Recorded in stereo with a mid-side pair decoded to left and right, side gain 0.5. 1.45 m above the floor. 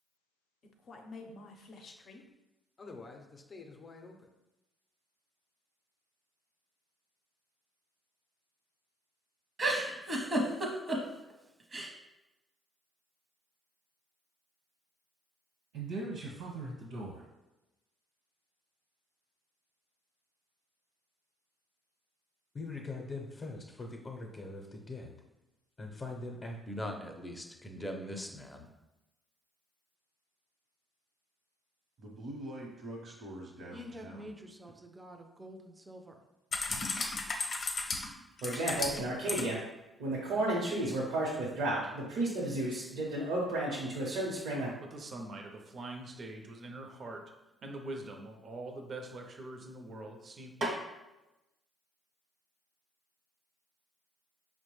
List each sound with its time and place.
0.6 s a woman speaking: 50° left, 0.6 m
2.8 s a man speaking: 30° left, 0.6 m
9.6 s a giggle: 35° right, 0.8 m
15.7 s a man speaking: 65° right, 1.3 m
22.6 s a man speaking: 30° left, 0.7 m
26.7 s a man speaking: 10° left, 0.6 m
32.0 s a man speaking: 55° right, 0.9 m
33.7 s a woman speaking: 20° right, 0.5 m
36.5 s typing on a keyboard: 40° left, 0.7 m
38.4 s a man speaking: 65° right, 0.9 m
44.8 s a man speaking: 45° right, 0.6 m
50.6 s a snare drum: 50° right, 0.9 m